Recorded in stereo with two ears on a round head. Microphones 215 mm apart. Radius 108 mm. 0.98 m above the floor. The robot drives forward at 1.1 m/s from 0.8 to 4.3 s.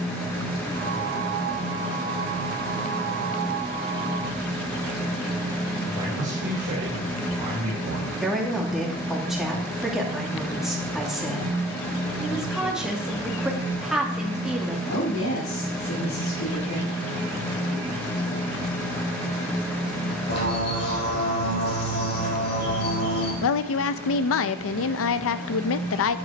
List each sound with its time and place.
5.9 s a man speaking: 35° right (ahead or behind), 3 m
8.2 s a woman speaking: centre (ahead or behind), 2.5 m
12.2 s a woman speaking: centre (ahead or behind), 2 m
14.9 s a woman speaking: 65° left (ahead or behind), 3 m
20.3 s a bird: 45° left (ahead or behind), 5.5 m
23.4 s a woman speaking: 55° left (ahead or behind), 0.6 m